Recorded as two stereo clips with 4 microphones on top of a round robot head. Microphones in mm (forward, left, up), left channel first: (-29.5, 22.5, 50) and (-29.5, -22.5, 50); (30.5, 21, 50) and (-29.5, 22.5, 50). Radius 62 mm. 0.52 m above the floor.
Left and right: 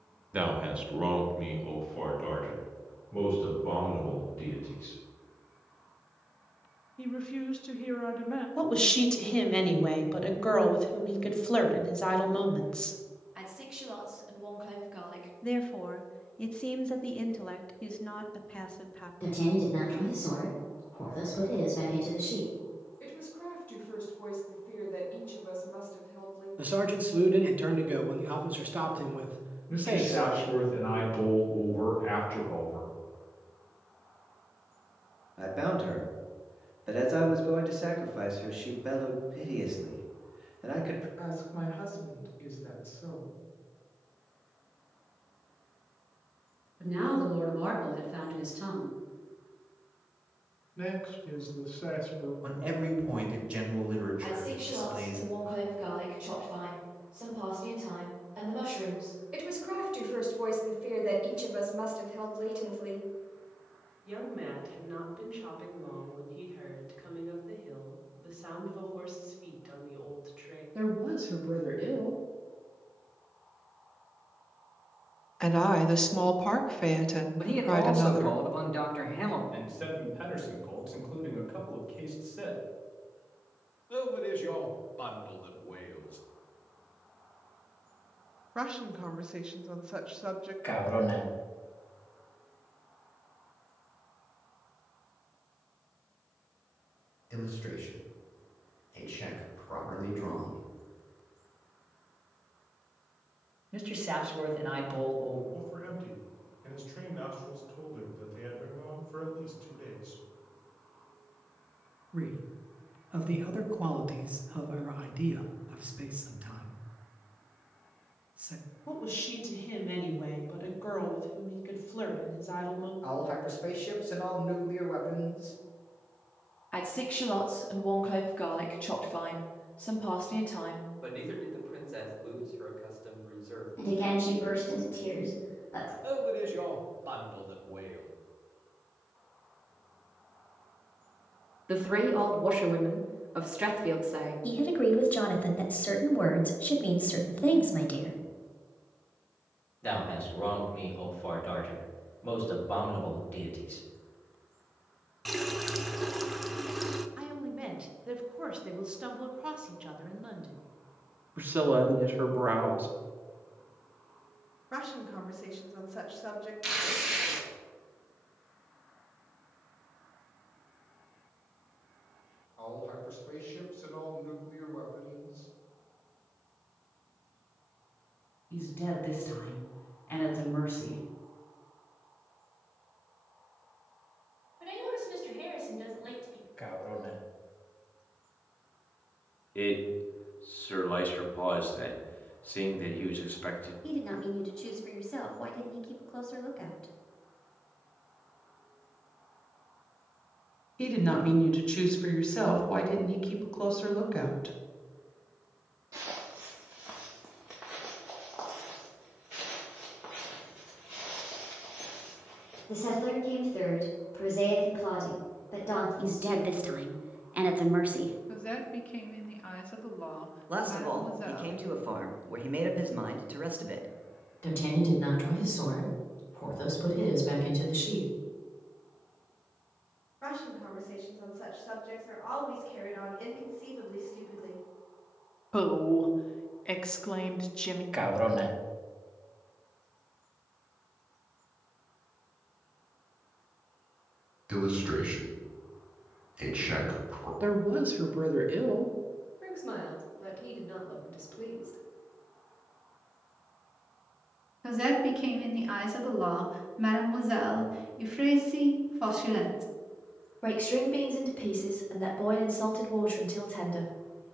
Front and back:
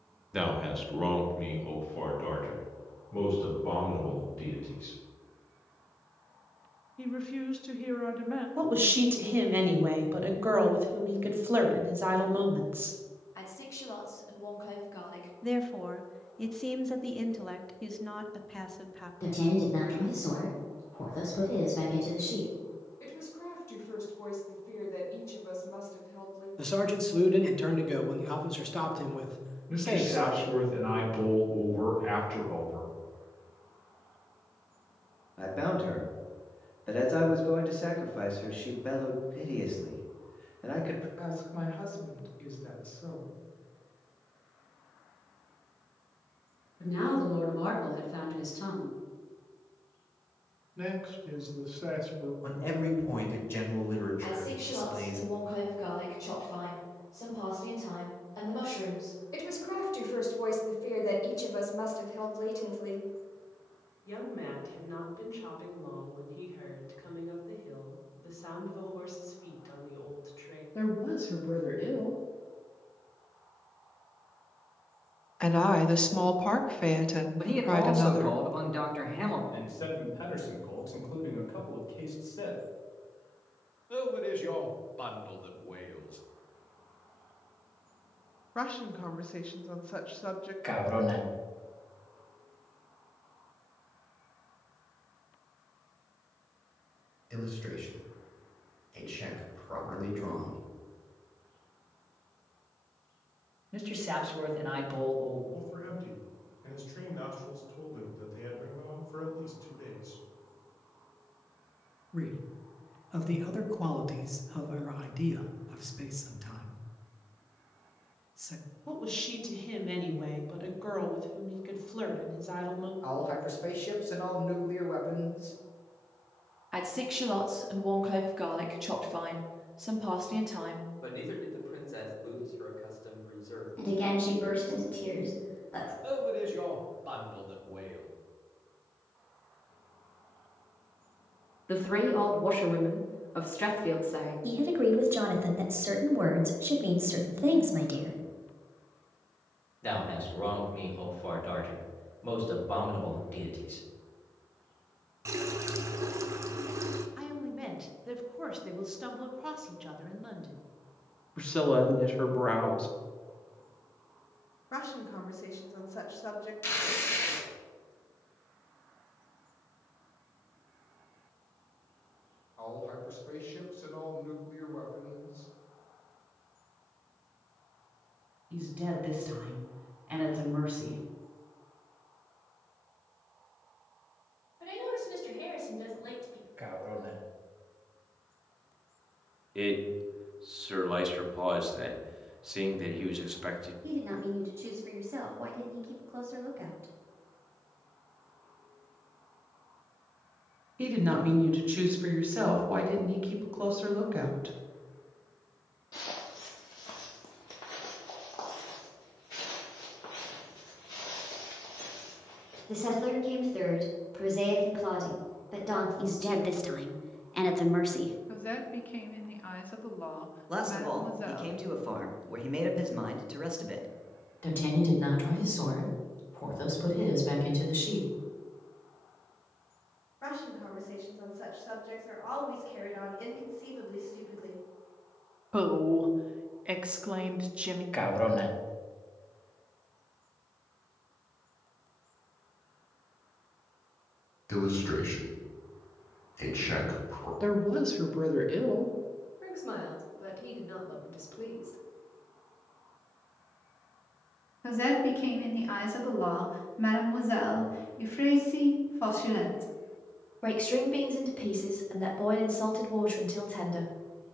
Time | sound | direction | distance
0.3 | a man speaking | 110° right | 1.0 m
7.0 | a woman speaking | 60° left | 1.0 m
8.6 | a woman speaking | 150° left | 1.0 m
13.3 | a woman speaking | 10° right | 1.3 m
15.4 | a woman speaking | 75° left | 0.7 m
19.2 | a woman speaking | 35° left | 1.4 m
23.0 | a woman speaking | 35° left | 2.5 m
26.6 | a man speaking | 75° right | 1.0 m
29.7 | a man speaking | 65° left | 1.7 m
35.4 | a man speaking | 30° right | 1.2 m
41.2 | a woman speaking | 60° left | 1.9 m
46.8 | a woman speaking | 15° right | 2 m
50.8 | a man speaking | 105° left | 1.1 m
52.4 | a man speaking | 35° right | 1.5 m
54.2 | a woman speaking | 15° right | 1.8 m
59.3 | a woman speaking | 15° right | 1.7 m
64.0 | a woman speaking | 10° right | 2 m
70.8 | a woman speaking | 30° right | 0.9 m
75.4 | a woman speaking | 40° left | 0.7 m
77.4 | a man speaking | 65° left | 1.3 m
79.5 | a man speaking | straight ahead | 2.5 m
83.9 | a man speaking | 55° left | 1.1 m
88.5 | a woman speaking | 45° right | 0.7 m
90.6 | a man speaking | 75° left | 1.6 m
97.3 | a man speaking | 70° left | 2.0 m
103.7 | a man speaking | 105° right | 1.3 m
105.5 | a man speaking | 10° left | 2.5 m
112.1 | a man speaking | 90° right | 0.9 m
118.9 | a woman speaking | 75° left | 1.5 m
123.0 | a man speaking | 45° left | 1.9 m
126.7 | a woman speaking | 100° left | 0.8 m
131.0 | a man speaking | straight ahead | 1.8 m
133.8 | a woman speaking | 60° left | 1.8 m
136.0 | a man speaking | 115° right | 1.0 m
141.7 | a woman speaking | 40° right | 1.0 m
144.4 | a woman speaking | 135° left | 1.0 m
149.8 | a man speaking | 50° left | 2 m
155.2 | a running tap | straight behind | 0.5 m
157.2 | a woman speaking | 115° right | 0.9 m
161.4 | a woman speaking | 70° right | 0.9 m
164.7 | a woman speaking | 5° right | 1.0 m
166.6 | tearing paper | straight ahead | 1.2 m
172.6 | a man speaking | 50° left | 2 m
178.5 | a woman speaking | 120° left | 1.9 m
184.6 | a woman speaking | 5° right | 2 m
186.6 | a man speaking | 150° left | 1.2 m
189.6 | a man speaking | 100° left | 1.0 m
193.8 | a woman speaking | 155° left | 1.0 m
200.8 | a woman speaking | 140° left | 1.4 m
205.9 | footsteps | 45° right | 0.8 m
212.7 | a woman speaking | 80° left | 1.3 m
216.0 | a woman speaking | 85° right | 0.8 m
218.3 | a woman speaking | 45° left | 0.9 m
220.5 | a man speaking | 115° right | 0.9 m
224.4 | a woman speaking | 50° left | 2 m
230.2 | a woman speaking | 25° left | 2.5 m
235.5 | a woman speaking | 135° left | 0.7 m
237.9 | a man speaking | 40° right | 0.8 m
244.5 | a man speaking | 30° right | 1.7 m
247.4 | a woman speaking | 75° right | 1.0 m
249.4 | a woman speaking | 40° left | 1.9 m
254.6 | a woman speaking | 15° right | 1.4 m
260.4 | a woman speaking | 55° left | 1.4 m